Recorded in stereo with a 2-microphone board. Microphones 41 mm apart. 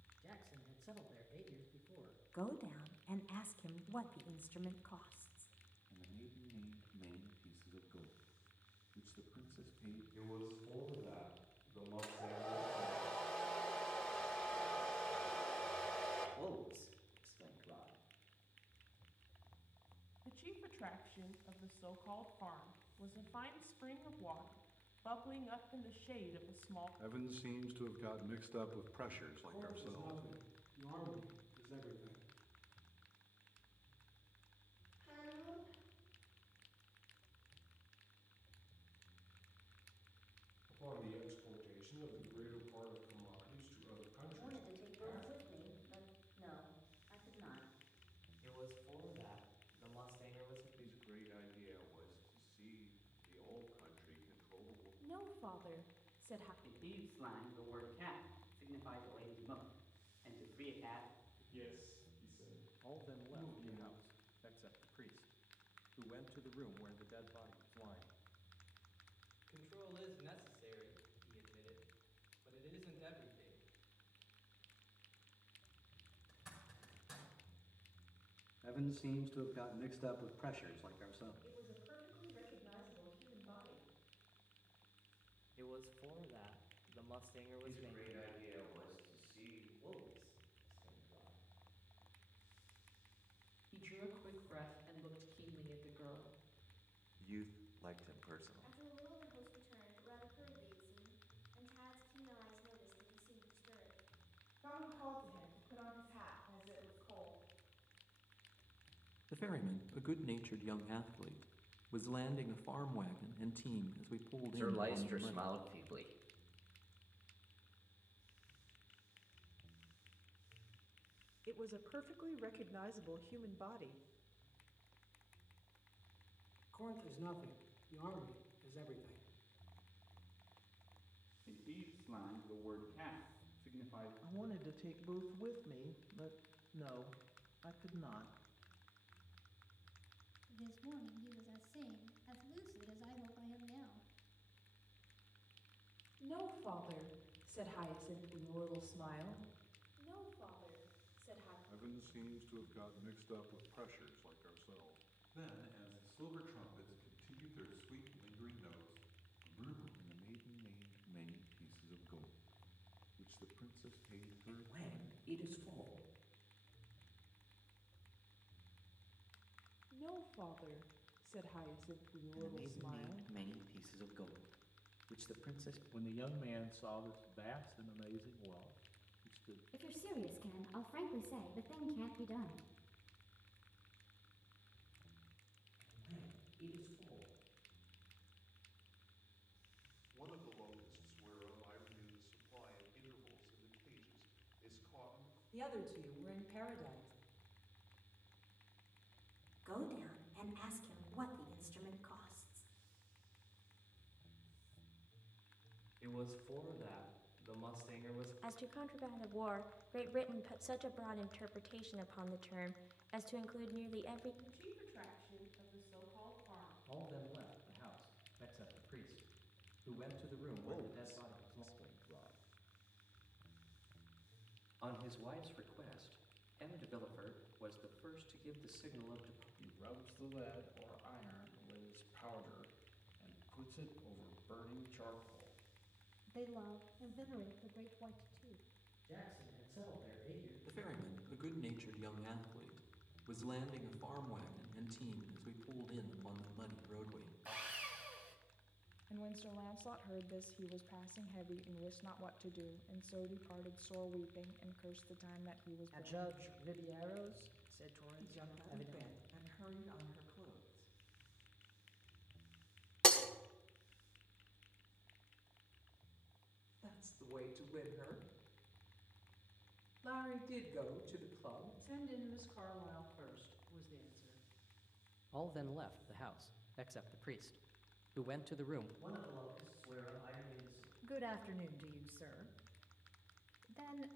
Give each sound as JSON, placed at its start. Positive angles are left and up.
{"t": 0.2, "sound": "a man speaking", "side_deg": -50, "distance_m": 1.4}
{"t": 2.3, "sound": "a woman speaking", "side_deg": 50, "distance_m": 0.7}
{"t": 5.9, "sound": "a man speaking", "side_deg": 60, "distance_m": 1.3}
{"t": 10.1, "sound": "a man speaking", "side_deg": -35, "distance_m": 6.5}
{"t": 12.0, "sound": "a hair dryer", "side_deg": 10, "distance_m": 3.5}
{"t": 16.4, "sound": "a man speaking", "side_deg": -75, "distance_m": 2.5}
{"t": 20.2, "sound": "a woman speaking", "side_deg": 45, "distance_m": 1.2}
{"t": 27.0, "sound": "a man speaking", "side_deg": -35, "distance_m": 0.8}
{"t": 29.5, "sound": "a man speaking", "side_deg": -65, "distance_m": 7.0}
{"t": 35.0, "sound": "a child speaking", "side_deg": -60, "distance_m": 6.0}
{"t": 40.7, "sound": "a man speaking", "side_deg": -80, "distance_m": 7.5}
{"t": 44.3, "sound": "a woman speaking", "side_deg": -35, "distance_m": 6.0}
{"t": 48.4, "sound": "a man speaking", "side_deg": -50, "distance_m": 7.0}
{"t": 50.8, "sound": "a man speaking", "side_deg": -15, "distance_m": 1.6}
{"t": 55.0, "sound": "a woman speaking", "side_deg": -45, "distance_m": 0.9}
{"t": 56.6, "sound": "a man speaking", "side_deg": -50, "distance_m": 5.5}
{"t": 61.5, "sound": "a man speaking", "side_deg": -55, "distance_m": 4.5}
{"t": 62.8, "sound": "a man speaking", "side_deg": 60, "distance_m": 1.0}
{"t": 69.5, "sound": "a man speaking", "side_deg": -55, "distance_m": 4.5}
{"t": 76.3, "sound": "a zipper", "side_deg": -10, "distance_m": 6.0}
{"t": 78.6, "sound": "a man speaking", "side_deg": 10, "distance_m": 0.9}
{"t": 81.4, "sound": "a woman speaking", "side_deg": -25, "distance_m": 6.0}
{"t": 85.6, "sound": "a man speaking", "side_deg": -45, "distance_m": 1.0}
{"t": 87.6, "sound": "a man speaking", "side_deg": -35, "distance_m": 7.5}
{"t": 89.8, "sound": "a man speaking", "side_deg": -80, "distance_m": 4.5}
{"t": 93.7, "sound": "a woman speaking", "side_deg": -65, "distance_m": 2.0}
{"t": 97.2, "sound": "a man speaking", "side_deg": -70, "distance_m": 0.9}
{"t": 98.6, "sound": "a woman speaking", "side_deg": -70, "distance_m": 6.5}
{"t": 104.6, "sound": "a woman speaking", "side_deg": -55, "distance_m": 5.0}
{"t": 109.3, "sound": "a man speaking", "side_deg": 50, "distance_m": 0.7}
{"t": 114.5, "sound": "a man speaking", "side_deg": -75, "distance_m": 1.1}
{"t": 121.5, "sound": "a woman speaking", "side_deg": -70, "distance_m": 0.7}
{"t": 126.7, "sound": "a man speaking", "side_deg": 65, "distance_m": 1.7}
{"t": 131.5, "sound": "a man speaking", "side_deg": -5, "distance_m": 1.5}
{"t": 134.2, "sound": "a woman speaking", "side_deg": -30, "distance_m": 0.8}
{"t": 140.5, "sound": "a woman speaking", "side_deg": 0, "distance_m": 1.4}
{"t": 146.2, "sound": "a woman speaking", "side_deg": -25, "distance_m": 3.0}
{"t": 150.0, "sound": "a woman speaking", "side_deg": -65, "distance_m": 5.0}
{"t": 151.7, "sound": "a man speaking", "side_deg": -60, "distance_m": 1.0}
{"t": 155.3, "sound": "a man speaking", "side_deg": -55, "distance_m": 4.5}
{"t": 160.0, "sound": "a man speaking", "side_deg": 40, "distance_m": 0.7}
{"t": 164.5, "sound": "a woman speaking", "side_deg": -50, "distance_m": 2.5}
{"t": 169.9, "sound": "a woman speaking", "side_deg": 10, "distance_m": 0.6}
{"t": 172.3, "sound": "a man speaking", "side_deg": 20, "distance_m": 1.2}
{"t": 175.9, "sound": "a man speaking", "side_deg": 65, "distance_m": 0.6}
{"t": 179.7, "sound": "a woman speaking", "side_deg": 35, "distance_m": 1.3}
{"t": 185.8, "sound": "a woman speaking", "side_deg": -55, "distance_m": 4.0}
{"t": 190.1, "sound": "a man speaking", "side_deg": 5, "distance_m": 3.5}
{"t": 195.5, "sound": "a woman speaking", "side_deg": -5, "distance_m": 3.5}
{"t": 199.7, "sound": "a woman speaking", "side_deg": -60, "distance_m": 2.5}
{"t": 206.0, "sound": "a man speaking", "side_deg": -25, "distance_m": 3.0}
{"t": 208.4, "sound": "a woman speaking", "side_deg": -10, "distance_m": 0.8}
{"t": 214.4, "sound": "a woman speaking", "side_deg": -50, "distance_m": 5.5}
{"t": 216.9, "sound": "a man speaking", "side_deg": -15, "distance_m": 3.5}
{"t": 220.6, "sound": "a man speaking", "side_deg": 85, "distance_m": 0.8}
{"t": 224.8, "sound": "a man speaking", "side_deg": -15, "distance_m": 2.0}
{"t": 229.6, "sound": "a man speaking", "side_deg": 60, "distance_m": 1.2}
{"t": 236.3, "sound": "a woman speaking", "side_deg": -35, "distance_m": 0.7}
{"t": 239.1, "sound": "a man speaking", "side_deg": -75, "distance_m": 5.0}
{"t": 240.7, "sound": "a man speaking", "side_deg": 0, "distance_m": 2.5}
{"t": 247.4, "sound": "sawing", "side_deg": -45, "distance_m": 1.5}
{"t": 249.1, "sound": "a woman speaking", "side_deg": 30, "distance_m": 0.5}
{"t": 255.9, "sound": "a man speaking", "side_deg": -65, "distance_m": 0.9}
{"t": 258.2, "sound": "a woman speaking", "side_deg": -70, "distance_m": 1.5}
{"t": 263.0, "sound": "breaking glass", "side_deg": 25, "distance_m": 0.8}
{"t": 266.8, "sound": "a woman speaking", "side_deg": -80, "distance_m": 2.5}
{"t": 271.8, "sound": "a woman speaking", "side_deg": -45, "distance_m": 3.5}
{"t": 275.3, "sound": "a man speaking", "side_deg": 0, "distance_m": 0.5}
{"t": 279.0, "sound": "a man speaking", "side_deg": -50, "distance_m": 6.5}
{"t": 281.0, "sound": "a woman speaking", "side_deg": -55, "distance_m": 1.0}